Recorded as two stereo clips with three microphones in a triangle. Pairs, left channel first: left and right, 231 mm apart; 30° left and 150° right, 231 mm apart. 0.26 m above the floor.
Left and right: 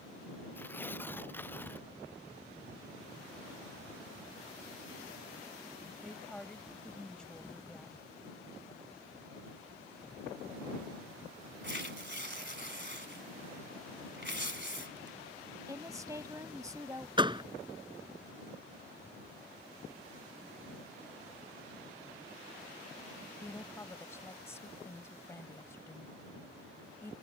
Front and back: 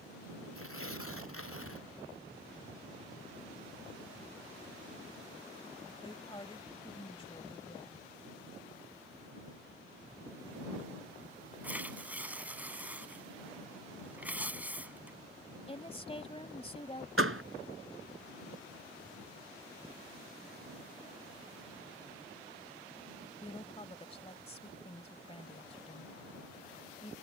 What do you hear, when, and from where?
0.6 s tearing paper: 10° left
6.0 s a woman speaking: 10° left
11.6 s tearing paper: 70° right
15.7 s a woman speaking: 20° right
17.2 s a door slam: 160° right
23.4 s a woman speaking: 25° left